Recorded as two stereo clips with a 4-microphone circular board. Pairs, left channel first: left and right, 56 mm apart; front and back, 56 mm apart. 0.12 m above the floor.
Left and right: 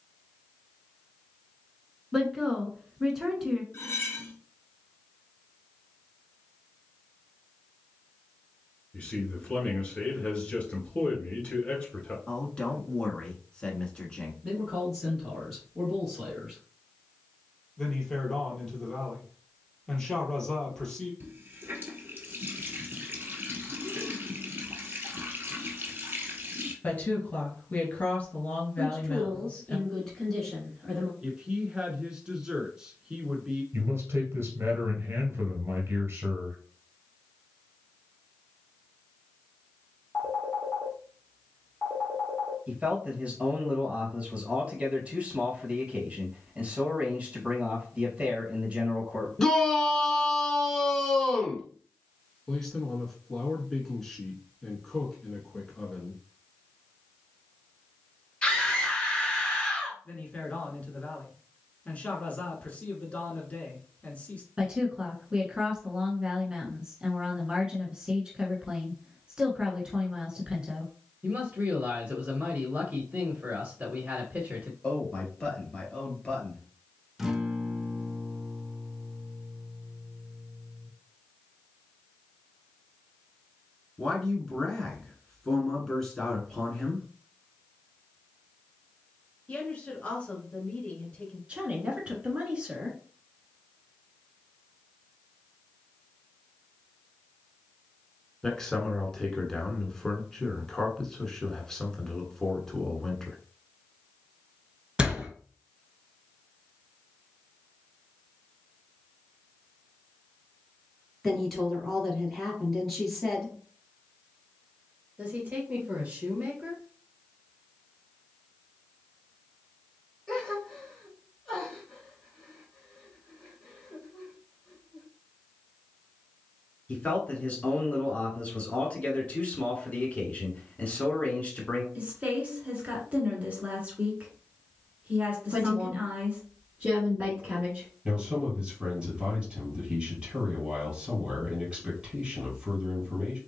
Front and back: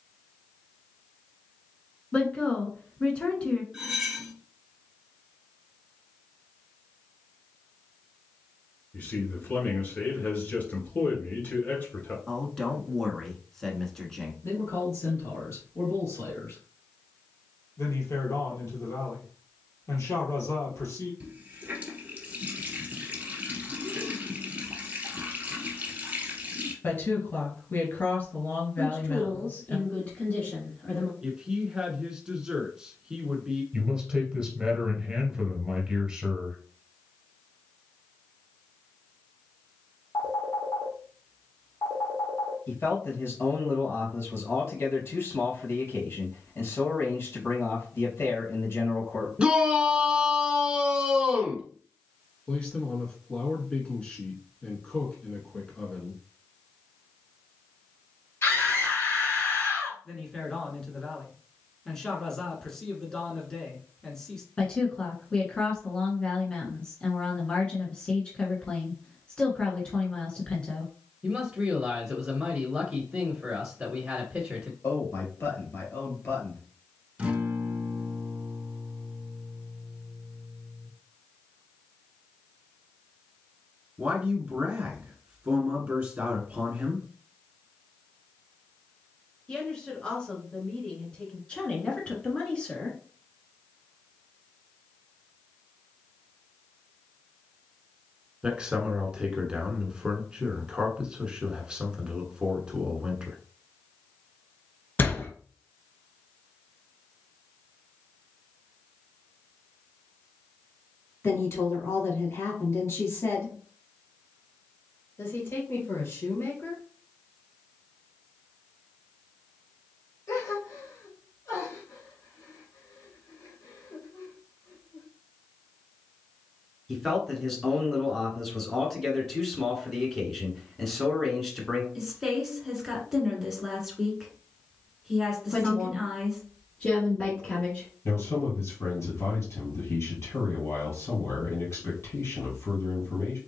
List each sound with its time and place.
2.1 s a woman speaking: 20° right, 1.1 m
3.7 s cutlery clinking: 105° left, 1.2 m
8.9 s a man speaking: 30° left, 1.8 m
12.3 s a man speaking: 70° left, 1.1 m
14.4 s a man speaking: straight ahead, 2.5 m
17.8 s a man speaking: 10° left, 2.5 m
21.2 s a running tap: 130° right, 1.4 m
26.8 s a woman speaking: 35° left, 2 m
28.8 s a woman speaking: 15° left, 1.7 m
31.2 s a woman speaking: 135° right, 1.1 m
33.7 s a man speaking: 105° right, 1.8 m
40.1 s a phone ringing: 20° left, 1.6 m
42.7 s a man speaking: 30° right, 2.5 m
49.4 s a shout: 155° left, 1.1 m
52.5 s a man speaking: 15° left, 1.2 m
58.4 s a scream: 20° left, 3 m
60.0 s a man speaking: 70° left, 1.3 m
64.6 s a woman speaking: 45° right, 1.1 m
71.2 s a man speaking: 110° right, 1.3 m
74.8 s a man speaking: 20° left, 2.5 m
77.2 s a guitar: 160° right, 0.8 m
84.0 s a man speaking: 160° left, 1.6 m
89.5 s a woman speaking: 55° left, 1.7 m
91.5 s a woman speaking: 45° right, 1.7 m
98.4 s a man speaking: 155° left, 1.1 m
105.0 s a door slam: 30° right, 1.2 m
111.2 s a woman speaking: straight ahead, 2.5 m
115.2 s a woman speaking: 35° right, 2 m
120.3 s a gasp: 10° left, 2.5 m
126.9 s a man speaking: 80° left, 1.5 m
131.9 s a woman speaking: 100° right, 1.6 m
135.5 s a woman speaking: 45° right, 1.9 m
138.1 s a man speaking: 25° right, 3 m